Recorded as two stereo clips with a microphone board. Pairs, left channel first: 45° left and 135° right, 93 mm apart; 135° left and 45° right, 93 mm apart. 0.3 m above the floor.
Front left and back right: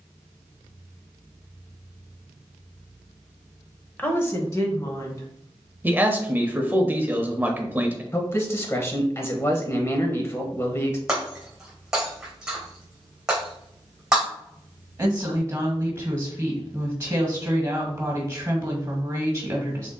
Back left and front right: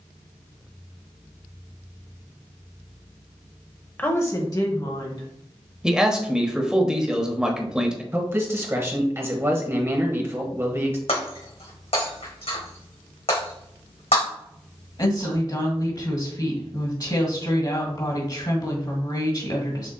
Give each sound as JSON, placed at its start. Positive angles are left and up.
{"t": 4.0, "sound": "a woman speaking", "azimuth_deg": 90, "distance_m": 0.9}
{"t": 5.8, "sound": "a man speaking", "azimuth_deg": -115, "distance_m": 0.9}
{"t": 8.1, "sound": "a man speaking", "azimuth_deg": 0, "distance_m": 1.1}
{"t": 11.1, "sound": "breaking glass", "azimuth_deg": 140, "distance_m": 3.0}
{"t": 15.0, "sound": "a woman speaking", "azimuth_deg": 160, "distance_m": 1.8}